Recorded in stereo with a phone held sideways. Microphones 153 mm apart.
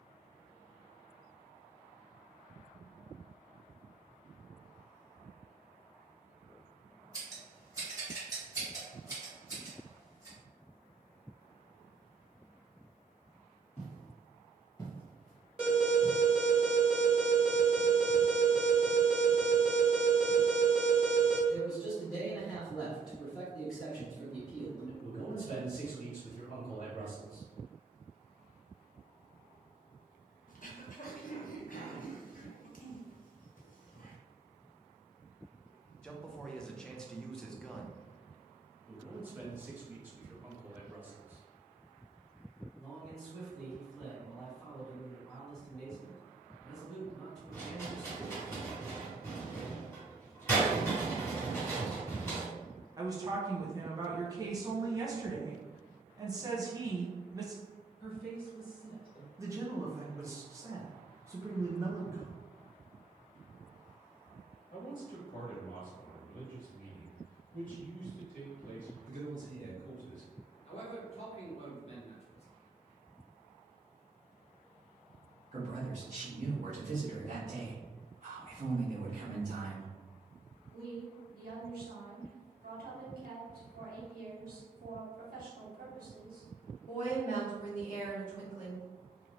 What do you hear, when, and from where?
7.1 s scissors: 20° right (ahead or behind), 1.4 m
13.8 s footsteps: 50° left (ahead or behind), 1.5 m; by 16.3 s 35° right (ahead or behind), 1.2 m
15.6 s an alarm: 5° right (ahead or behind), 1.7 m
21.5 s a man speaking: centre (ahead or behind), 1.5 m
25.0 s a man speaking: 55° left (ahead or behind), 1.6 m
30.5 s throat clearing: 65° left (ahead or behind), 0.6 m
36.0 s a man speaking: 5° left (ahead or behind), 0.6 m
38.9 s a man speaking: 15° right (ahead or behind), 0.9 m
42.8 s a man speaking: 10° left (ahead or behind), 1.7 m
47.5 s a rattle: 15° left (ahead or behind), 1.8 m
53.0 s a woman speaking: 25° right (ahead or behind), 0.7 m
58.0 s a woman speaking: 75° left (ahead or behind), 1.7 m
59.4 s a man speaking: 20° right (ahead or behind), 0.6 m
64.7 s a man speaking: 65° left (ahead or behind), 1.7 m
69.1 s a man speaking: 55° right (ahead or behind), 1.2 m
70.7 s a man speaking: 45° left (ahead or behind), 1.0 m
75.5 s a man speaking: 55° right (ahead or behind), 1.1 m
80.7 s a woman speaking: 80° right, 1.4 m
86.9 s a woman speaking: 55° left (ahead or behind), 1.4 m